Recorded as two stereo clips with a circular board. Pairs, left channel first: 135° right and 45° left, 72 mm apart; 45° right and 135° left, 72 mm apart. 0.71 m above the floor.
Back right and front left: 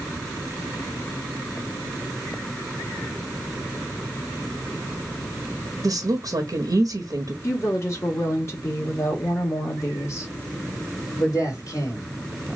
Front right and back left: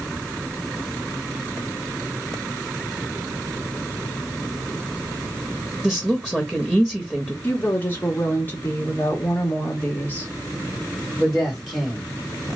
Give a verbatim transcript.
This looks like an easy thing to do. Few villages were willing to be without one or more of these. The death came.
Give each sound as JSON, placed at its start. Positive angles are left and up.
{"t": 5.8, "sound": "a woman speaking", "azimuth_deg": 50, "distance_m": 0.8}
{"t": 7.4, "sound": "a woman speaking", "azimuth_deg": -100, "distance_m": 1.3}
{"t": 11.2, "sound": "a man speaking", "azimuth_deg": -125, "distance_m": 1.8}